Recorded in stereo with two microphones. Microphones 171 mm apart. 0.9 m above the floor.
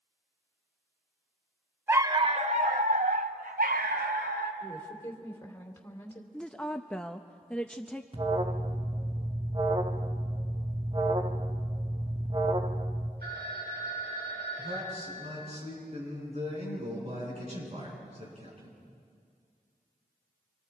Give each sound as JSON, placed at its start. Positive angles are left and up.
{"t": 1.9, "sound": "a dog barking", "side_deg": -15, "distance_m": 0.6}
{"t": 4.6, "sound": "a woman speaking", "side_deg": 15, "distance_m": 3.0}
{"t": 6.3, "sound": "a woman speaking", "side_deg": 5, "distance_m": 0.6}
{"t": 8.1, "sound": "an alarm", "side_deg": -35, "distance_m": 0.9}
{"t": 13.2, "sound": "a phone ringing", "side_deg": -85, "distance_m": 4.0}
{"t": 14.6, "sound": "a man speaking", "side_deg": -45, "distance_m": 8.5}